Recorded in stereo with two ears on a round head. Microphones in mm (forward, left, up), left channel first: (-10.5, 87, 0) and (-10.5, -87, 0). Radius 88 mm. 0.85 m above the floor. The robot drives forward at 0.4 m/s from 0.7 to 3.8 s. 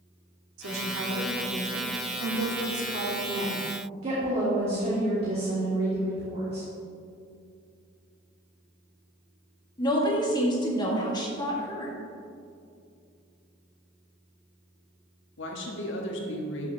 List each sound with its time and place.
0.6 s a woman speaking: 80° right, 1.8 m; by 3.2 s 65° right (ahead or behind), 1.9 m
3.3 s a woman speaking: 35° right (ahead or behind), 1.7 m
9.8 s a woman speaking: 25° left (ahead or behind), 1.8 m
15.4 s a woman speaking: 65° left (ahead or behind), 1.5 m